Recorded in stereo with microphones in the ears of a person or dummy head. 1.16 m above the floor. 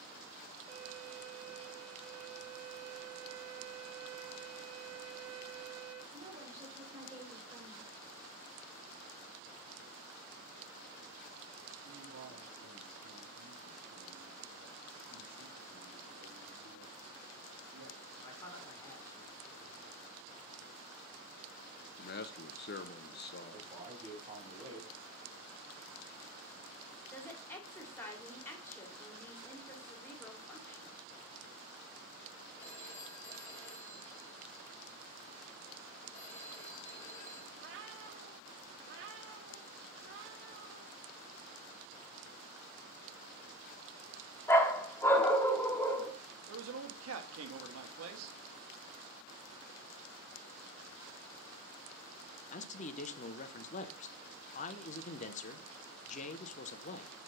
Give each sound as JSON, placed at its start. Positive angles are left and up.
{"t": 0.7, "sound": "a violin", "side_deg": -35, "distance_m": 3.5}
{"t": 6.1, "sound": "a woman speaking", "side_deg": -35, "distance_m": 3.5}
{"t": 11.8, "sound": "a man speaking", "side_deg": -65, "distance_m": 2.5}
{"t": 18.2, "sound": "a man speaking", "side_deg": 15, "distance_m": 3.0}
{"t": 22.0, "sound": "a man speaking", "side_deg": 50, "distance_m": 0.8}
{"t": 23.5, "sound": "a man speaking", "side_deg": -40, "distance_m": 4.0}
{"t": 27.1, "sound": "a woman speaking", "side_deg": 15, "distance_m": 2.5}
{"t": 32.6, "sound": "a phone ringing", "side_deg": 10, "distance_m": 3.0}
{"t": 37.5, "sound": "a cat meowing", "side_deg": -65, "distance_m": 1.1}
{"t": 44.5, "sound": "a dog barking", "side_deg": 10, "distance_m": 1.0}
{"t": 46.5, "sound": "a man speaking", "side_deg": -80, "distance_m": 1.3}
{"t": 52.5, "sound": "a man speaking", "side_deg": 35, "distance_m": 0.8}